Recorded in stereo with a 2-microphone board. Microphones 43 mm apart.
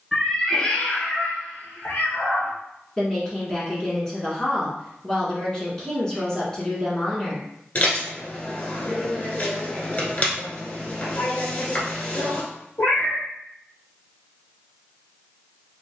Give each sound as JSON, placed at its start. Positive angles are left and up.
{"t": 0.1, "sound": "a cat meowing", "side_deg": 0, "distance_m": 0.7}
{"t": 3.0, "sound": "a woman speaking", "side_deg": 15, "distance_m": 1.3}
{"t": 7.8, "sound": "dishes clattering", "side_deg": 35, "distance_m": 1.1}
{"t": 12.8, "sound": "a cat meowing", "side_deg": 70, "distance_m": 1.7}